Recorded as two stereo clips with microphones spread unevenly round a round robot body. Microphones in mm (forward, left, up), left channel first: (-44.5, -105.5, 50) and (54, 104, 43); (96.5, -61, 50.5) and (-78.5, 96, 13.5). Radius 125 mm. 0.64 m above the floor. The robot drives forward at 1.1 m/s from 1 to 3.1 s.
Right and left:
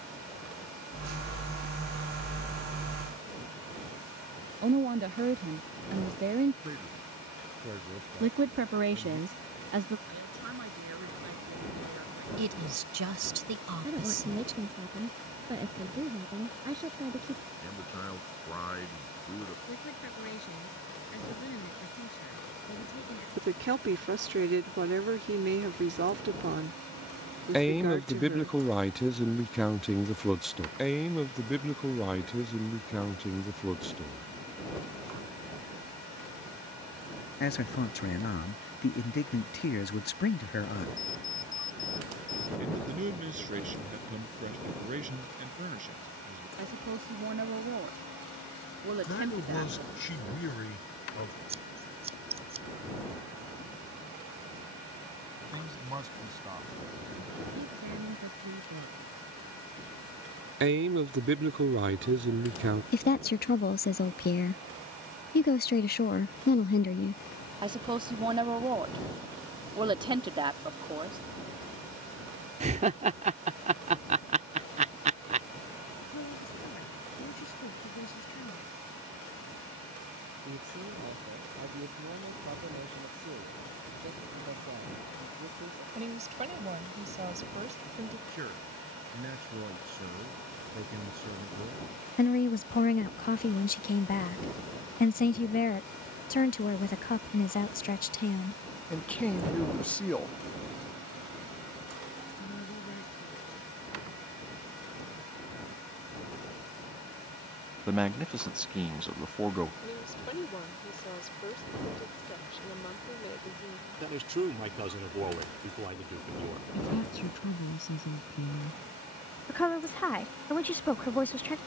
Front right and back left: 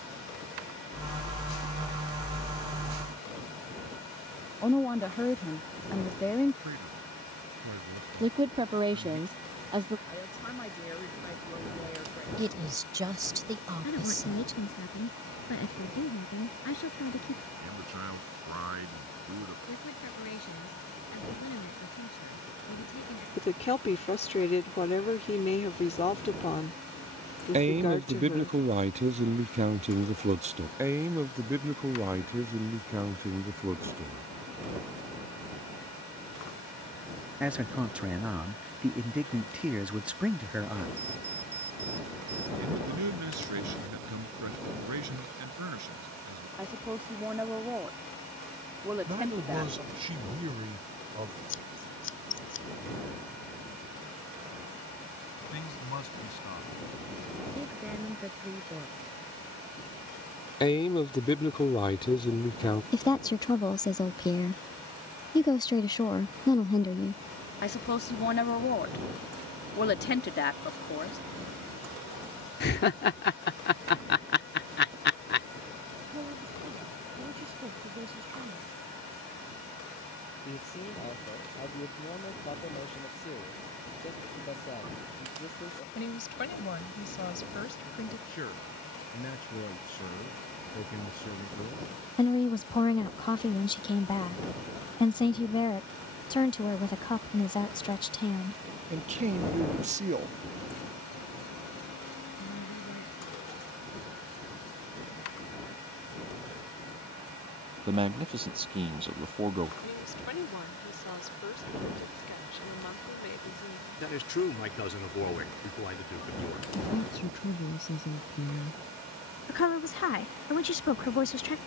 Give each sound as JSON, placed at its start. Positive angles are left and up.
{"t": 4.6, "sound": "a woman speaking", "azimuth_deg": 45}
{"t": 6.6, "sound": "a man speaking", "azimuth_deg": 140}
{"t": 8.2, "sound": "a woman speaking", "azimuth_deg": 75}
{"t": 10.1, "sound": "a woman speaking", "azimuth_deg": 35}
{"t": 12.4, "sound": "a woman speaking", "azimuth_deg": 65}
{"t": 13.8, "sound": "a woman speaking", "azimuth_deg": -10}
{"t": 17.6, "sound": "a man speaking", "azimuth_deg": 165}
{"t": 19.7, "sound": "a woman speaking", "azimuth_deg": -70}
{"t": 23.4, "sound": "a woman speaking", "azimuth_deg": 25}
{"t": 27.5, "sound": "a man speaking", "azimuth_deg": 150}
{"t": 30.8, "sound": "a man speaking", "azimuth_deg": 145}
{"t": 37.4, "sound": "a man speaking", "azimuth_deg": -145}
{"t": 41.0, "sound": "an alarm clock", "azimuth_deg": -170}
{"t": 42.6, "sound": "a man speaking", "azimuth_deg": 125}
{"t": 46.6, "sound": "a woman speaking", "azimuth_deg": 60}
{"t": 49.1, "sound": "a man speaking", "azimuth_deg": -155}
{"t": 51.5, "sound": "scissors", "azimuth_deg": 0}
{"t": 55.5, "sound": "a man speaking", "azimuth_deg": -10}
{"t": 57.5, "sound": "a woman speaking", "azimuth_deg": 50}
{"t": 60.6, "sound": "a man speaking", "azimuth_deg": 30}
{"t": 62.9, "sound": "a woman speaking", "azimuth_deg": -120}
{"t": 67.6, "sound": "a woman speaking", "azimuth_deg": 0}
{"t": 72.6, "sound": "laughter", "azimuth_deg": 5}
{"t": 76.0, "sound": "a woman speaking", "azimuth_deg": -155}
{"t": 80.5, "sound": "a man speaking", "azimuth_deg": 20}
{"t": 86.0, "sound": "a woman speaking", "azimuth_deg": 5}
{"t": 88.3, "sound": "a man speaking", "azimuth_deg": 10}
{"t": 92.2, "sound": "a woman speaking", "azimuth_deg": -115}
{"t": 98.9, "sound": "a woman speaking", "azimuth_deg": 160}
{"t": 102.4, "sound": "a woman speaking", "azimuth_deg": -65}
{"t": 107.9, "sound": "a man speaking", "azimuth_deg": 140}
{"t": 109.8, "sound": "a woman speaking", "azimuth_deg": -45}
{"t": 114.0, "sound": "a man speaking", "azimuth_deg": 0}
{"t": 116.8, "sound": "a woman speaking", "azimuth_deg": -90}
{"t": 119.5, "sound": "a woman speaking", "azimuth_deg": -35}